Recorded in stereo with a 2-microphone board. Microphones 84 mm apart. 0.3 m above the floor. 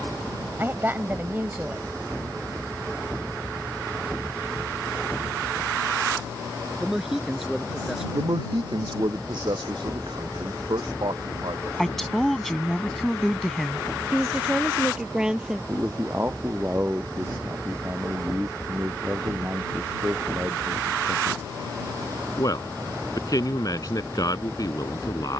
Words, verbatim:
I had gotten them unusually. The Mohicans were the possessors. The Mohicans were the possessors of the country first occupied by. I told you never to allude to him. He was determined to make a grand fin. It was the Alfa-Rao Visconti family used to make every ninth first legend of the Well, but can you imagine that God would be willing to lie?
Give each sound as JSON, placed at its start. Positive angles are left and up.
{"t": 0.6, "sound": "a woman speaking", "side_deg": -25}
{"t": 6.8, "sound": "a man speaking", "side_deg": -5}
{"t": 8.2, "sound": "a man speaking", "side_deg": -65}
{"t": 11.8, "sound": "a woman speaking", "side_deg": 0}
{"t": 14.1, "sound": "a woman speaking", "side_deg": -10}
{"t": 15.7, "sound": "a man speaking", "side_deg": -25}
{"t": 22.4, "sound": "a man speaking", "side_deg": 50}